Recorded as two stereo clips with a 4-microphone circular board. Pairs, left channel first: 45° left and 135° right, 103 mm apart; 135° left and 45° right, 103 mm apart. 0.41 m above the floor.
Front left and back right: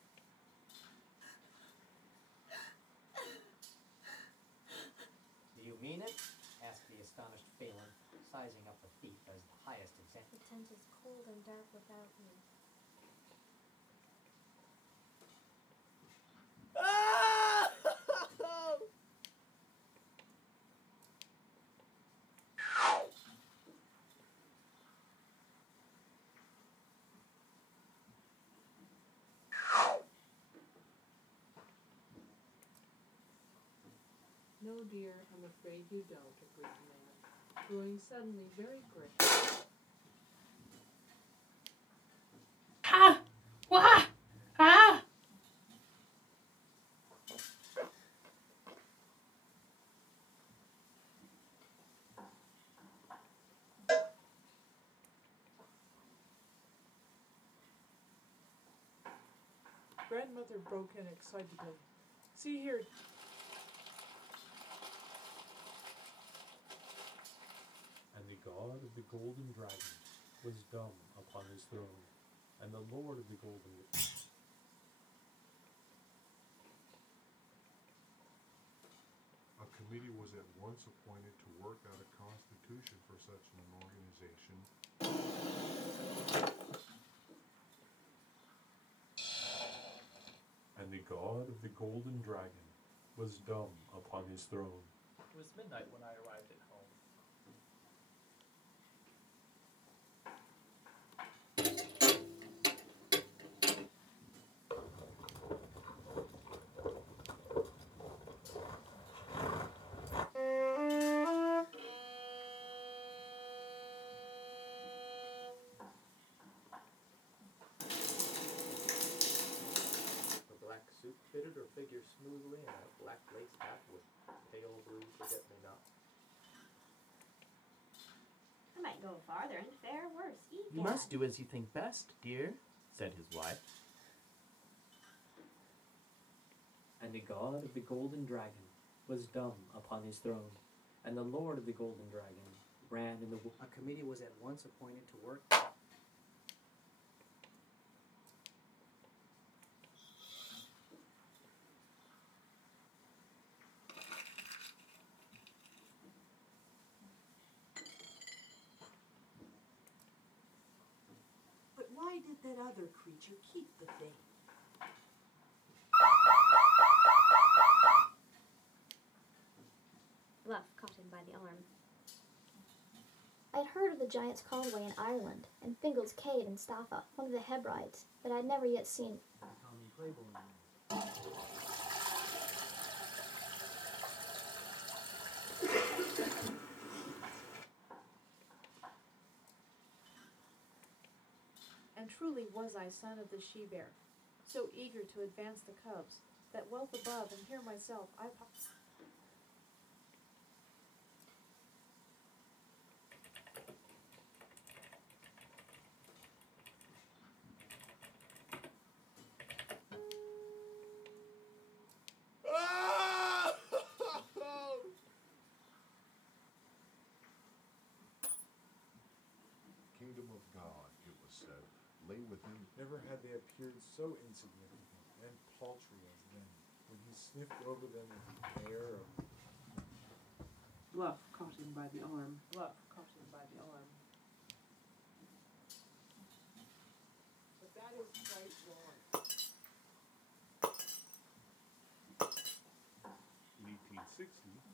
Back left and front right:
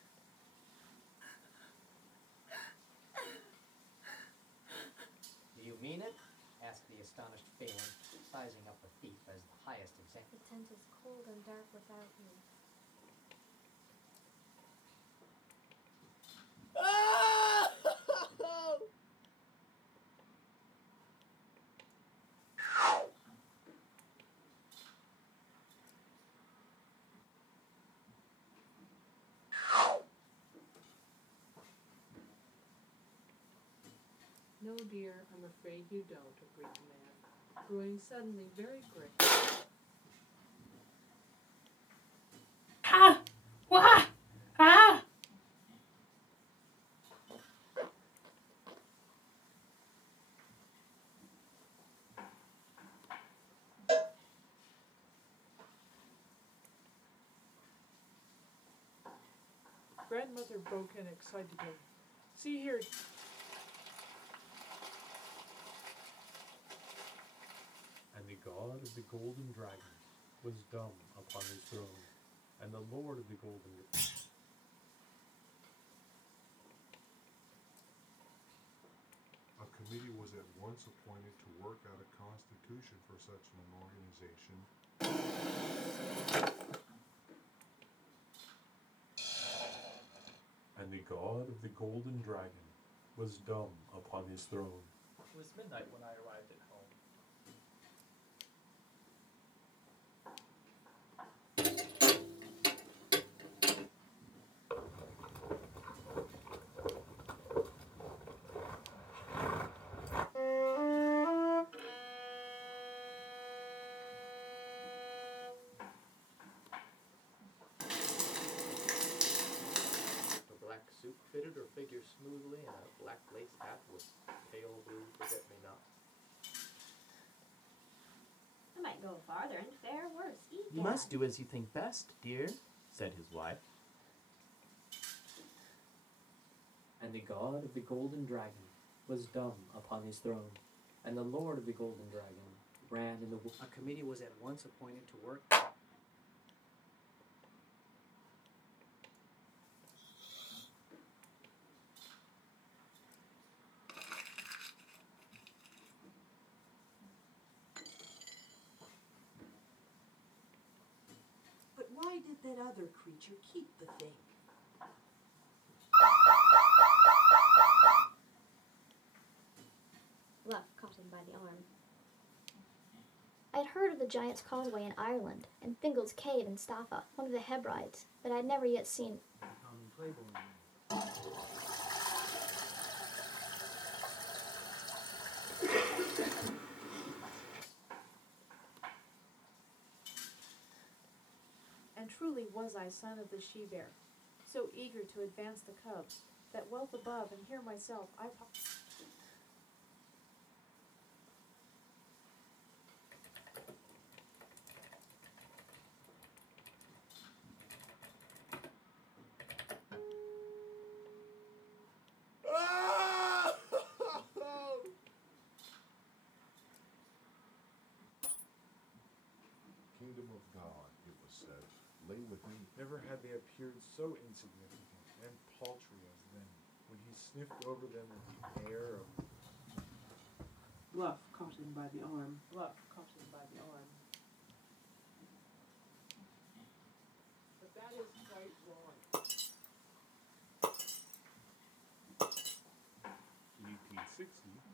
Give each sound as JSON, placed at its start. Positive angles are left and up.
{"t": 1.2, "sound": "crying", "azimuth_deg": 60, "distance_m": 0.6}
{"t": 5.5, "sound": "a man speaking", "azimuth_deg": -85, "distance_m": 3.0}
{"t": 10.3, "sound": "a woman speaking", "azimuth_deg": 25, "distance_m": 1.1}
{"t": 16.8, "sound": "crying", "azimuth_deg": 115, "distance_m": 0.5}
{"t": 22.6, "sound": "a whoosh", "azimuth_deg": -40, "distance_m": 1.0}
{"t": 29.5, "sound": "a whoosh", "azimuth_deg": -10, "distance_m": 0.8}
{"t": 34.6, "sound": "a woman speaking", "azimuth_deg": 45, "distance_m": 1.6}
{"t": 39.2, "sound": "a gunshot", "azimuth_deg": 80, "distance_m": 0.6}
{"t": 42.8, "sound": "a scream", "azimuth_deg": 160, "distance_m": 0.9}
{"t": 47.3, "sound": "a zipper", "azimuth_deg": -80, "distance_m": 0.6}
{"t": 53.9, "sound": "a cowbell", "azimuth_deg": -45, "distance_m": 1.3}
{"t": 60.1, "sound": "a woman speaking", "azimuth_deg": -165, "distance_m": 0.8}
{"t": 62.9, "sound": "crumpling", "azimuth_deg": -90, "distance_m": 2.5}
{"t": 68.1, "sound": "a man speaking", "azimuth_deg": -120, "distance_m": 1.5}
{"t": 73.9, "sound": "a clunk", "azimuth_deg": 0, "distance_m": 2.5}
{"t": 79.6, "sound": "a man speaking", "azimuth_deg": 180, "distance_m": 1.4}
{"t": 85.0, "sound": "a drawer", "azimuth_deg": 50, "distance_m": 0.8}
{"t": 89.2, "sound": "a hiss", "azimuth_deg": 5, "distance_m": 2.5}
{"t": 90.8, "sound": "a man speaking", "azimuth_deg": -85, "distance_m": 1.9}
{"t": 95.3, "sound": "a man speaking", "azimuth_deg": -10, "distance_m": 1.7}
{"t": 101.6, "sound": "a thud", "azimuth_deg": -85, "distance_m": 1.8}
{"t": 104.7, "sound": "breathing", "azimuth_deg": 55, "distance_m": 1.5}
{"t": 110.3, "sound": "a flute", "azimuth_deg": 135, "distance_m": 0.7}
{"t": 111.7, "sound": "a violin", "azimuth_deg": -120, "distance_m": 1.9}
{"t": 117.8, "sound": "dripping", "azimuth_deg": 40, "distance_m": 1.0}
{"t": 120.5, "sound": "a man speaking", "azimuth_deg": 55, "distance_m": 1.1}
{"t": 125.2, "sound": "cutlery clinking", "azimuth_deg": 110, "distance_m": 0.6}
{"t": 128.8, "sound": "a woman speaking", "azimuth_deg": -75, "distance_m": 3.0}
{"t": 130.7, "sound": "a man speaking", "azimuth_deg": 175, "distance_m": 0.9}
{"t": 137.0, "sound": "a man speaking", "azimuth_deg": -10, "distance_m": 2.0}
{"t": 143.6, "sound": "a man speaking", "azimuth_deg": 55, "distance_m": 0.9}
{"t": 145.5, "sound": "a clap", "azimuth_deg": 75, "distance_m": 1.0}
{"t": 149.9, "sound": "a hiss", "azimuth_deg": 5, "distance_m": 2.5}
{"t": 153.9, "sound": "crumpling", "azimuth_deg": 45, "distance_m": 1.1}
{"t": 157.8, "sound": "a dropped coin", "azimuth_deg": -60, "distance_m": 1.6}
{"t": 161.8, "sound": "a woman speaking", "azimuth_deg": -75, "distance_m": 3.0}
{"t": 165.9, "sound": "an alarm", "azimuth_deg": -25, "distance_m": 1.8}
{"t": 170.4, "sound": "a woman speaking", "azimuth_deg": -45, "distance_m": 1.1}
{"t": 173.5, "sound": "a woman speaking", "azimuth_deg": -145, "distance_m": 0.8}
{"t": 179.4, "sound": "a man speaking", "azimuth_deg": -85, "distance_m": 1.5}
{"t": 180.9, "sound": "a toilet flushing", "azimuth_deg": -175, "distance_m": 0.6}
{"t": 185.5, "sound": "a cough", "azimuth_deg": 25, "distance_m": 1.1}
{"t": 192.0, "sound": "a woman speaking", "azimuth_deg": 180, "distance_m": 0.8}
{"t": 198.5, "sound": "cutlery clinking", "azimuth_deg": -80, "distance_m": 3.0}
{"t": 203.1, "sound": "typing on a keyboard", "azimuth_deg": 105, "distance_m": 0.8}
{"t": 209.9, "sound": "a guitar", "azimuth_deg": 10, "distance_m": 2.5}
{"t": 212.4, "sound": "crying", "azimuth_deg": -50, "distance_m": 0.8}
{"t": 218.2, "sound": "a dropped coin", "azimuth_deg": -65, "distance_m": 1.1}
{"t": 219.9, "sound": "a man speaking", "azimuth_deg": -40, "distance_m": 1.7}
{"t": 222.8, "sound": "a man speaking", "azimuth_deg": 60, "distance_m": 1.0}
{"t": 228.2, "sound": "footsteps", "azimuth_deg": -35, "distance_m": 0.9}
{"t": 230.9, "sound": "a woman speaking", "azimuth_deg": -75, "distance_m": 2.5}
{"t": 232.5, "sound": "a woman speaking", "azimuth_deg": -75, "distance_m": 2.0}
{"t": 237.6, "sound": "a woman speaking", "azimuth_deg": -80, "distance_m": 1.7}
{"t": 239.1, "sound": "breaking glass", "azimuth_deg": -55, "distance_m": 1.2}
{"t": 243.6, "sound": "a man speaking", "azimuth_deg": -5, "distance_m": 0.8}